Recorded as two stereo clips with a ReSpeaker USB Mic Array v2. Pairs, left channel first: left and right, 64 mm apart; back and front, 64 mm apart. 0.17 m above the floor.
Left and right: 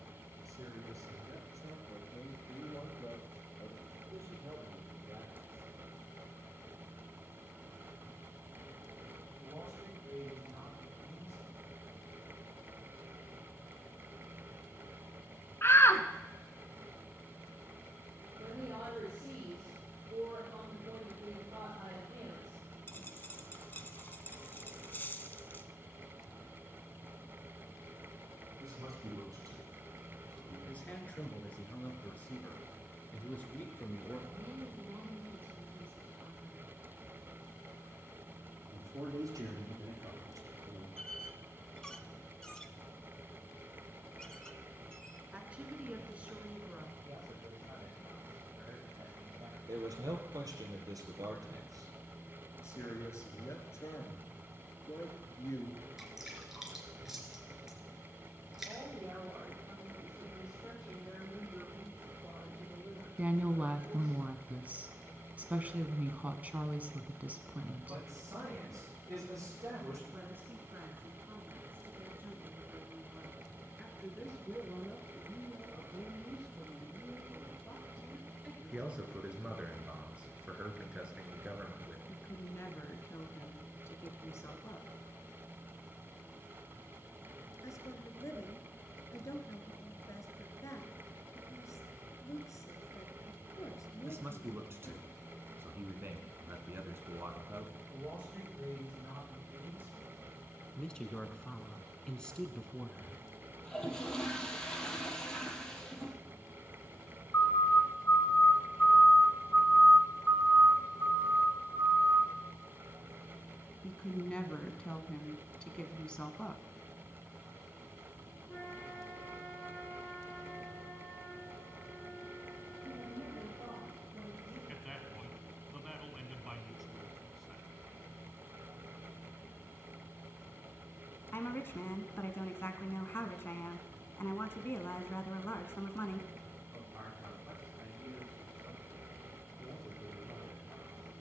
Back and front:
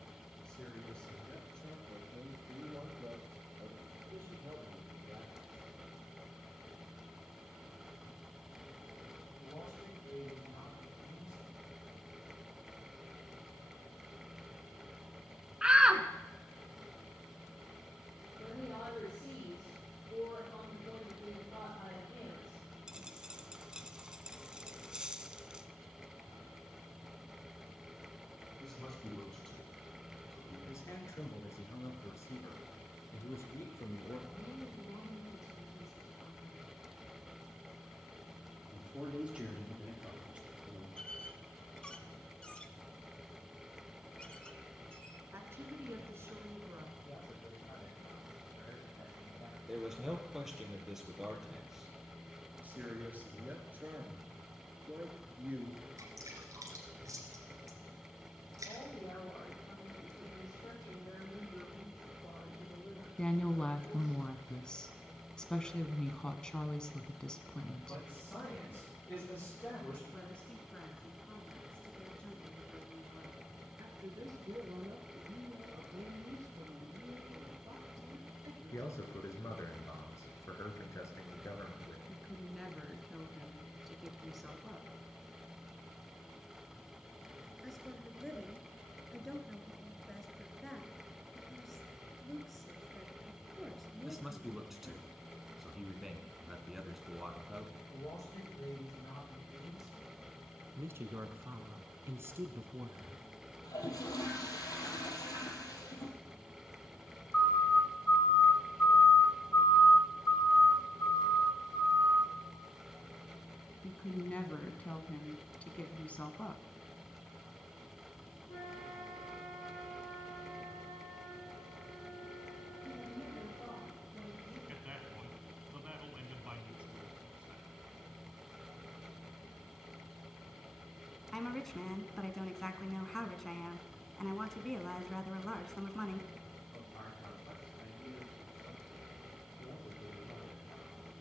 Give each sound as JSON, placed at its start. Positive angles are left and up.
{"t": 0.5, "sound": "a man speaking", "azimuth_deg": -105, "distance_m": 3.5}
{"t": 1.9, "sound": "a man speaking", "azimuth_deg": 45, "distance_m": 3.0}
{"t": 4.0, "sound": "a man speaking", "azimuth_deg": -50, "distance_m": 3.5}
{"t": 9.3, "sound": "a man speaking", "azimuth_deg": -145, "distance_m": 6.5}
{"t": 15.6, "sound": "a shout", "azimuth_deg": 70, "distance_m": 1.4}
{"t": 18.4, "sound": "a woman speaking", "azimuth_deg": -115, "distance_m": 5.5}
{"t": 22.9, "sound": "a dropped coin", "azimuth_deg": 70, "distance_m": 0.7}
{"t": 28.6, "sound": "a man speaking", "azimuth_deg": -95, "distance_m": 6.0}
{"t": 30.7, "sound": "a man speaking", "azimuth_deg": 155, "distance_m": 3.0}
{"t": 34.3, "sound": "a woman speaking", "azimuth_deg": -145, "distance_m": 6.5}
{"t": 38.7, "sound": "a man speaking", "azimuth_deg": -75, "distance_m": 4.0}
{"t": 41.0, "sound": "a squeak", "azimuth_deg": 140, "distance_m": 0.8}
{"t": 45.3, "sound": "a woman speaking", "azimuth_deg": -25, "distance_m": 2.0}
{"t": 47.0, "sound": "a man speaking", "azimuth_deg": -125, "distance_m": 5.5}
{"t": 49.7, "sound": "a man speaking", "azimuth_deg": -85, "distance_m": 3.0}
{"t": 52.6, "sound": "a man speaking", "azimuth_deg": 60, "distance_m": 3.0}
{"t": 56.0, "sound": "dripping", "azimuth_deg": -5, "distance_m": 3.0}
{"t": 58.6, "sound": "a woman speaking", "azimuth_deg": -160, "distance_m": 8.0}
{"t": 63.2, "sound": "a woman speaking", "azimuth_deg": -115, "distance_m": 1.1}
{"t": 67.8, "sound": "a man speaking", "azimuth_deg": -120, "distance_m": 8.0}
{"t": 70.1, "sound": "a woman speaking", "azimuth_deg": -115, "distance_m": 1.9}
{"t": 73.8, "sound": "a woman speaking", "azimuth_deg": 0, "distance_m": 2.5}
{"t": 78.7, "sound": "a man speaking", "azimuth_deg": -155, "distance_m": 2.5}
{"t": 82.1, "sound": "a woman speaking", "azimuth_deg": 90, "distance_m": 1.9}
{"t": 87.6, "sound": "a woman speaking", "azimuth_deg": 90, "distance_m": 2.0}
{"t": 94.0, "sound": "a man speaking", "azimuth_deg": -85, "distance_m": 1.7}
{"t": 97.9, "sound": "a man speaking", "azimuth_deg": -150, "distance_m": 8.5}
{"t": 100.8, "sound": "a woman speaking", "azimuth_deg": 20, "distance_m": 1.4}
{"t": 103.6, "sound": "a toilet flushing", "azimuth_deg": 170, "distance_m": 2.0}
{"t": 107.3, "sound": "a siren", "azimuth_deg": 115, "distance_m": 2.5}
{"t": 113.8, "sound": "a woman speaking", "azimuth_deg": 145, "distance_m": 1.2}
{"t": 118.5, "sound": "a flute", "azimuth_deg": 180, "distance_m": 4.5}
{"t": 122.8, "sound": "a woman speaking", "azimuth_deg": -110, "distance_m": 8.0}
{"t": 124.7, "sound": "a man speaking", "azimuth_deg": 0, "distance_m": 1.3}
{"t": 131.3, "sound": "a woman speaking", "azimuth_deg": 100, "distance_m": 1.3}
{"t": 136.7, "sound": "a man speaking", "azimuth_deg": -155, "distance_m": 9.0}
{"t": 139.6, "sound": "a man speaking", "azimuth_deg": 175, "distance_m": 4.5}